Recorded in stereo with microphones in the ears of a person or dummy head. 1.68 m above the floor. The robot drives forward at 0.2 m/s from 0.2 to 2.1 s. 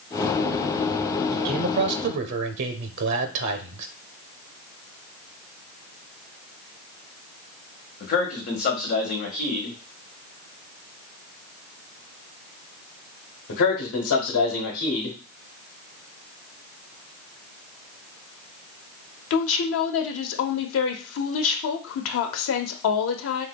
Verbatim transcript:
He came across the river and gave me glad tidings. The Kirk has been subsidizing Rahid. The Kirk has been subsidizing Rahid. Don't you know that it is only very foolish folk who talk sense all the time?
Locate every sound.
1.3 s a man speaking: 55° right (ahead or behind), 0.6 m; by 3.9 s 70° right (ahead or behind), 0.5 m
8.0 s a man speaking: 55° left (ahead or behind), 1.4 m
13.5 s a man speaking: 80° left, 1.2 m
19.3 s a woman speaking: 80° left, 0.8 m